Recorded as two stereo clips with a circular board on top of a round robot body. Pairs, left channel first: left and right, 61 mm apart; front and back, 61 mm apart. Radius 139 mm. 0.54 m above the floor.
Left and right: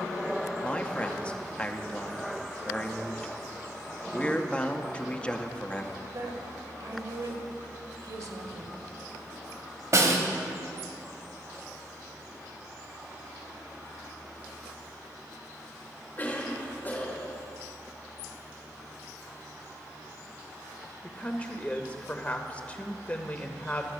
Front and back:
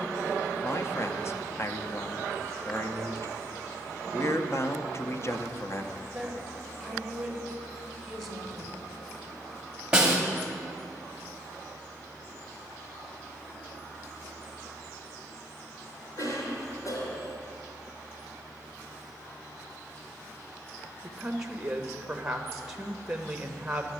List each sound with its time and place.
0.6 s a man speaking: 20° left, 0.9 m
6.1 s a woman speaking: 90° right, 1.8 m
9.9 s a snare drum: 105° right, 1.5 m
16.2 s a cough: 25° left, 3 m
21.0 s a woman speaking: 110° left, 1.0 m